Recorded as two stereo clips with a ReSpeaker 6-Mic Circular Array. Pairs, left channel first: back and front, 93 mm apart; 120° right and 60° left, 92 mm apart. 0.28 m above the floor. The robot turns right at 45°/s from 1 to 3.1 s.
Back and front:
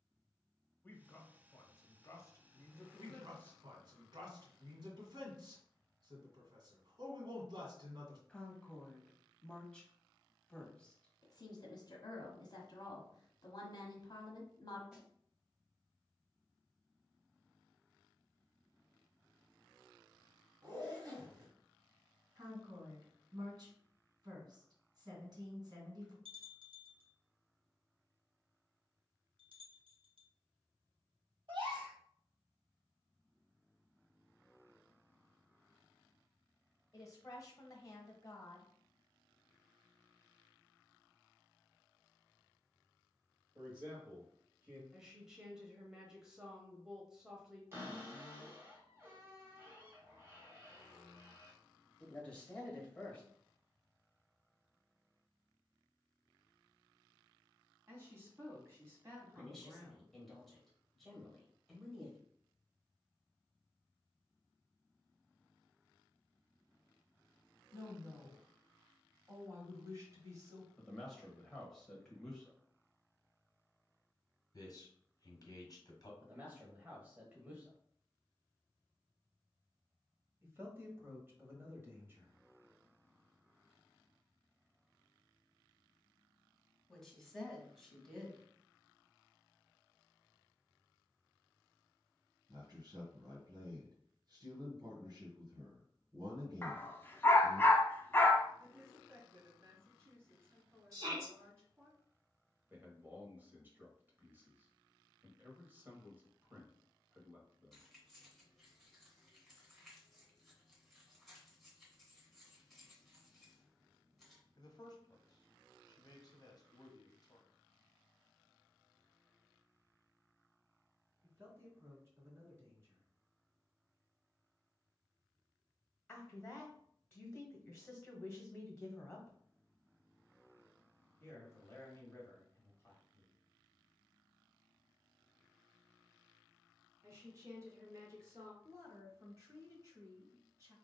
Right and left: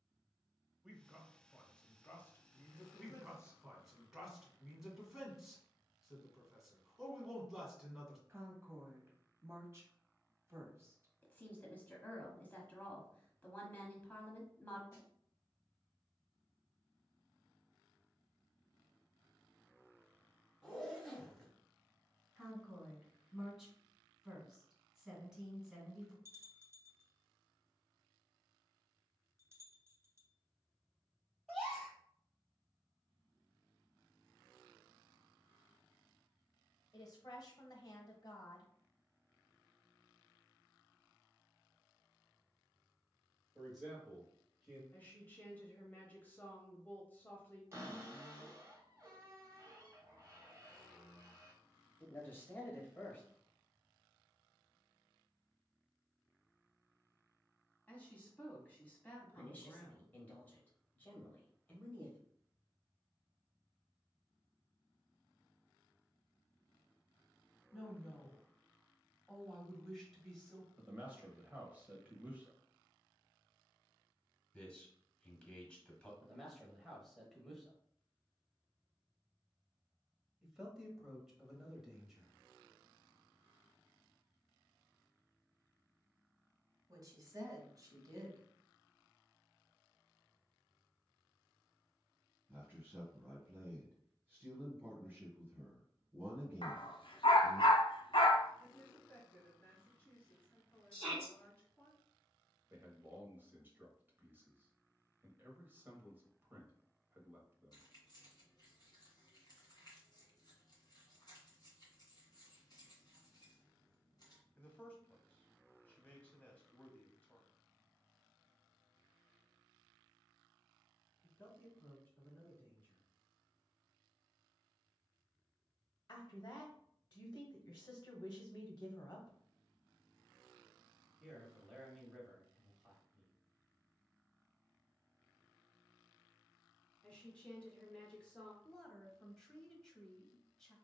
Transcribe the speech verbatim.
We've got to find some trust. It means a defense. We've got to find some trust. It means a defense, said the professor. Or we won't last another... Concord, March first. It seems that Mister Earl is, after all, the one man in Parliament model... Concord, March first, seventeen seventy-four. It is fresh from the hand of God. For example, Kim... As she chanted her magic song, the bolt softly... Didn't understand it at first. As she spoke, she spat upon the ground. Indulgent, generally, and when the... No, no. Oh, I would wish to be so... But the master of the house said to Musa... This engaged the pu... But the master of the house said to Musa... He felt the approach of another danger. When she said, she did. After supper, I played, still in partnership with her, won again. And... It is effective that Massachusetts have collected a large quantity. They had long since dropped to pieces, and every semblance of print had left them. In the first place, she made sonnets worthy of its art. He felt the approach of another danger. After that, do you think that your sister wishes me to give her up? Here, the Laramie River and the Platte meet. As she chanted her magic song, flutter from tree to tree,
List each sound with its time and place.
0.8 s a man speaking: 135° left, 1.0 m; by 3.6 s 130° right, 1.0 m
3.0 s a man speaking: 30° right, 1.8 m; by 8.2 s 25° right, 1.8 m
8.3 s a woman speaking: 105° left, 1.5 m
11.2 s a woman speaking: 175° left, 1.4 m
14.9 s a snare drum: 85° right, 2.0 m
20.6 s a zipper: 35° right, 2.5 m
22.4 s a woman speaking: 30° right, 2.5 m
26.2 s a bell: straight ahead, 1.1 m
31.5 s a gasp: 35° right, 2.5 m
36.9 s a woman speaking: 145° right, 1.1 m
43.5 s a man speaking: 25° right, 1.5 m
44.9 s a woman speaking: 75° right, 1.0 m
47.7 s a cupboard door: 35° left, 1.5 m
52.0 s a man speaking: 130° right, 1.6 m
57.9 s a woman speaking: 55° right, 2 m
59.3 s a woman speaking: 100° right, 1.3 m
67.7 s a woman speaking: 30° right, 2.0 m
70.8 s a man speaking: 100° left, 0.9 m
74.5 s a man speaking: 165° left, 1.6 m
76.2 s a man speaking: 35° right, 1.0 m
80.4 s a man speaking: 20° right, 1.5 m
86.9 s a woman speaking: 95° left, 1.5 m
92.5 s a man speaking: 5° right, 1.9 m
96.6 s a dog barking: 115° right, 0.6 m
98.6 s a woman speaking: 55° right, 2 m
100.9 s a shout: 40° right, 2 m
102.7 s a man speaking: 30° left, 1.1 m
107.7 s keys jangling: 85° right, 1.9 m
114.6 s a man speaking: 170° left, 1.3 m
121.2 s a man speaking: 55° right, 2 m
126.1 s a woman speaking: 110° right, 1.3 m
131.2 s a man speaking: 145° left, 1.4 m
137.0 s a woman speaking: 45° right, 2 m
138.6 s a woman speaking: 40° right, 1.6 m